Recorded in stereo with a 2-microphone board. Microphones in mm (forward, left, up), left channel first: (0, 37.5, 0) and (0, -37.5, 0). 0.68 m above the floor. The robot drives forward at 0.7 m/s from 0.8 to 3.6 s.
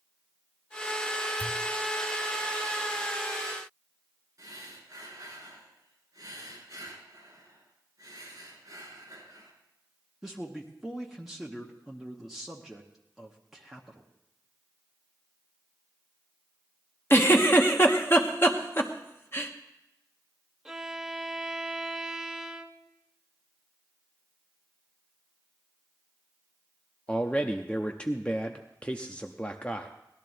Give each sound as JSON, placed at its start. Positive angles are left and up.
{"t": 1.4, "sound": "a pop", "side_deg": 25, "distance_m": 0.7}
{"t": 4.4, "sound": "breathing", "side_deg": -50, "distance_m": 3.5}
{"t": 10.2, "sound": "a man speaking", "side_deg": -5, "distance_m": 1.1}
{"t": 17.1, "sound": "a giggle", "side_deg": 30, "distance_m": 1.2}
{"t": 20.6, "sound": "a violin", "side_deg": -5, "distance_m": 0.6}
{"t": 27.1, "sound": "a man speaking", "side_deg": 15, "distance_m": 0.7}